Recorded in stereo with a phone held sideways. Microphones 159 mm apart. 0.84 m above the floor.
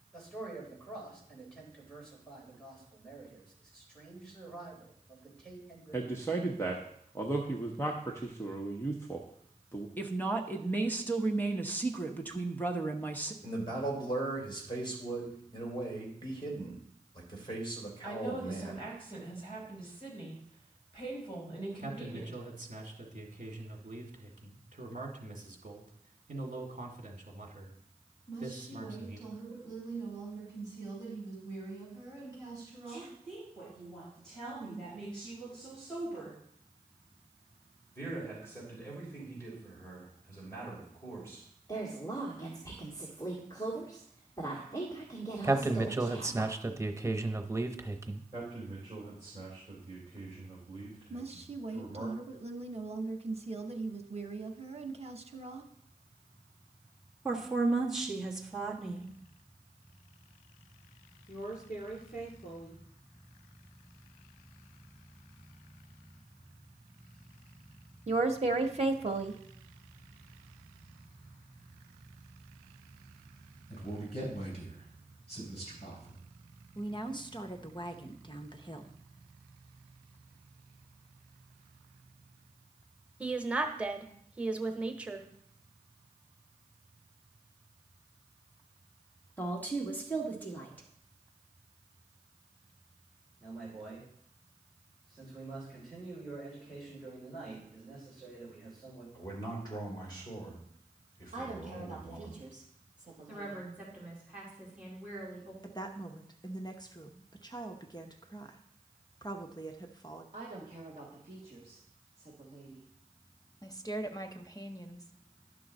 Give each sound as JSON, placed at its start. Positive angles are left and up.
{"t": 0.1, "sound": "a man speaking", "side_deg": 5, "distance_m": 3.5}
{"t": 5.9, "sound": "a man speaking", "side_deg": 15, "distance_m": 0.8}
{"t": 10.0, "sound": "a woman speaking", "side_deg": 10, "distance_m": 0.9}
{"t": 13.4, "sound": "a man speaking", "side_deg": 30, "distance_m": 3.0}
{"t": 18.0, "sound": "a woman speaking", "side_deg": 35, "distance_m": 3.5}
{"t": 21.8, "sound": "a man speaking", "side_deg": -55, "distance_m": 1.9}
{"t": 28.3, "sound": "a woman speaking", "side_deg": -25, "distance_m": 5.0}
{"t": 32.9, "sound": "a woman speaking", "side_deg": 5, "distance_m": 5.0}
{"t": 38.0, "sound": "a man speaking", "side_deg": 15, "distance_m": 3.0}
{"t": 41.7, "sound": "a woman speaking", "side_deg": 25, "distance_m": 1.7}
{"t": 45.4, "sound": "a man speaking", "side_deg": -20, "distance_m": 0.8}
{"t": 48.3, "sound": "a man speaking", "side_deg": -30, "distance_m": 3.5}
{"t": 51.1, "sound": "a woman speaking", "side_deg": -40, "distance_m": 0.9}
{"t": 57.2, "sound": "a woman speaking", "side_deg": 0, "distance_m": 1.6}
{"t": 61.3, "sound": "a woman speaking", "side_deg": 55, "distance_m": 3.0}
{"t": 68.1, "sound": "a woman speaking", "side_deg": -40, "distance_m": 0.8}
{"t": 73.7, "sound": "a man speaking", "side_deg": 45, "distance_m": 4.5}
{"t": 76.8, "sound": "a woman speaking", "side_deg": 30, "distance_m": 0.7}
{"t": 83.2, "sound": "a woman speaking", "side_deg": -10, "distance_m": 0.8}
{"t": 89.4, "sound": "a woman speaking", "side_deg": 10, "distance_m": 1.7}
{"t": 93.4, "sound": "a man speaking", "side_deg": 0, "distance_m": 3.0}
{"t": 99.1, "sound": "a man speaking", "side_deg": 25, "distance_m": 3.5}
{"t": 101.3, "sound": "a woman speaking", "side_deg": -50, "distance_m": 3.5}
{"t": 103.3, "sound": "a woman speaking", "side_deg": -10, "distance_m": 3.0}
{"t": 105.6, "sound": "a woman speaking", "side_deg": 25, "distance_m": 0.8}
{"t": 110.3, "sound": "a woman speaking", "side_deg": -40, "distance_m": 1.7}
{"t": 113.6, "sound": "a woman speaking", "side_deg": 25, "distance_m": 0.7}